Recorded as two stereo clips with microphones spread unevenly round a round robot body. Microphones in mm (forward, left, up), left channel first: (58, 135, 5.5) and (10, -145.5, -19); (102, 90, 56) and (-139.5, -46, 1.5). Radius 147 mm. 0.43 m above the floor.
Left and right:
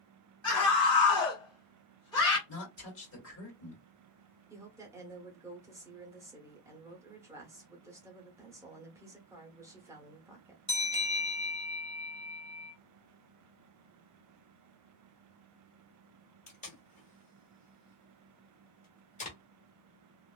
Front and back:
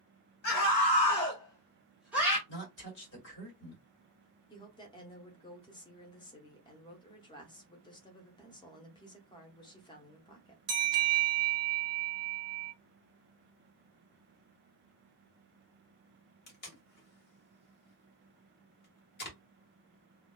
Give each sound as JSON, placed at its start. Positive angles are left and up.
{"t": 0.4, "sound": "a scream", "azimuth_deg": 15, "distance_m": 1.3}
{"t": 2.5, "sound": "a woman speaking", "azimuth_deg": 70, "distance_m": 1.6}
{"t": 4.5, "sound": "a woman speaking", "azimuth_deg": -50, "distance_m": 0.8}
{"t": 10.7, "sound": "a bell", "azimuth_deg": 150, "distance_m": 1.0}
{"t": 16.5, "sound": "tape being pulled", "azimuth_deg": 45, "distance_m": 1.0}